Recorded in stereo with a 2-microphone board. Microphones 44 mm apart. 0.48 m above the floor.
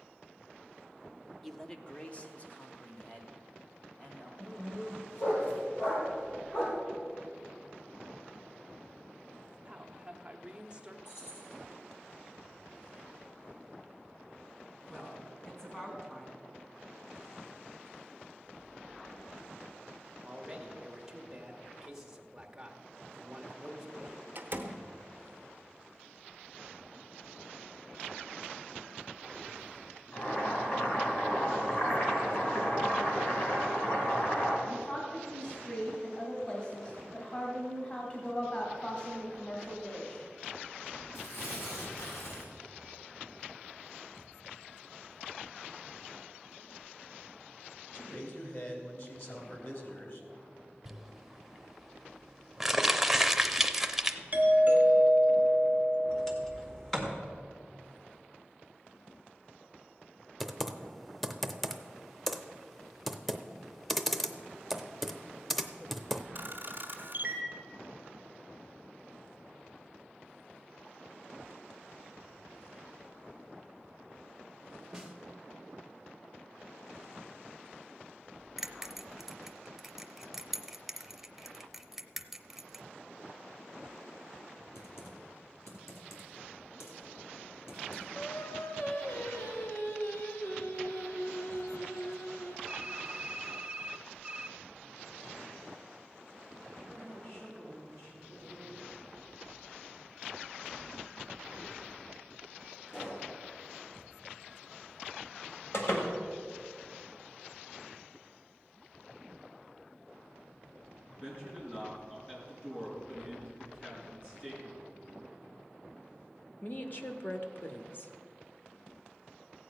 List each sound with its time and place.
1.4 s a man speaking: 10° left (ahead or behind), 0.7 m; by 4.3 s 35° left (ahead or behind), 2.5 m
4.4 s a dog barking: 50° left (ahead or behind), 4.5 m
9.7 s a woman speaking: 20° right (ahead or behind), 0.9 m
11.1 s keys jangling: 55° left (ahead or behind), 5.5 m
14.9 s a woman speaking: 15° left (ahead or behind), 4 m
20.2 s a man speaking: 10° right (ahead or behind), 1.3 m
24.4 s a door slam: 45° right (ahead or behind), 0.9 m
30.1 s boiling: 50° left (ahead or behind), 3.5 m
34.6 s a woman speaking: 40° left (ahead or behind), 1.9 m
41.1 s tearing paper: 85° left, 4 m
47.9 s a man speaking: 60° left (ahead or behind), 2.5 m
50.9 s crumpling: 5° right (ahead or behind), 0.6 m
54.3 s a doorbell: 40° right (ahead or behind), 2 m
56.1 s a sliding door: 10° left (ahead or behind), 1.7 m
60.4 s typing on a keyboard: 5° left (ahead or behind), 0.6 m
66.3 s a camera shutter: 50° right (ahead or behind), 1.4 m
74.9 s a snare drum: 5° right (ahead or behind), 1.3 m
78.6 s a bell: centre (ahead or behind), 0.6 m
84.8 s typing on a keyboard: 80° left, 2.5 m
88.2 s singing: 70° left (ahead or behind), 0.9 m
92.7 s typing on a keyboard: 25° right (ahead or behind), 0.8 m
96.8 s a woman speaking: 75° left (ahead or behind), 5.5 m
102.9 s a pop: 65° left (ahead or behind), 5 m
105.7 s a door slam: 70° left (ahead or behind), 1.6 m
111.2 s a man speaking: 40° left (ahead or behind), 5.5 m
116.6 s a woman speaking: 50° left (ahead or behind), 1.0 m